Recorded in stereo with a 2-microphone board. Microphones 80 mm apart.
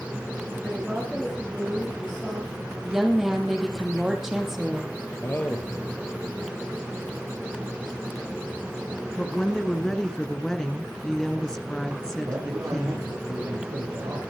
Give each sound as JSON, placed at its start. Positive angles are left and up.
{"t": 0.6, "sound": "a woman speaking", "side_deg": -5, "distance_m": 7.0}
{"t": 2.8, "sound": "a woman speaking", "side_deg": -5, "distance_m": 4.5}
{"t": 5.2, "sound": "a man speaking", "side_deg": 30, "distance_m": 2.5}
{"t": 9.2, "sound": "a woman speaking", "side_deg": 10, "distance_m": 1.6}
{"t": 12.3, "sound": "a man speaking", "side_deg": -45, "distance_m": 5.5}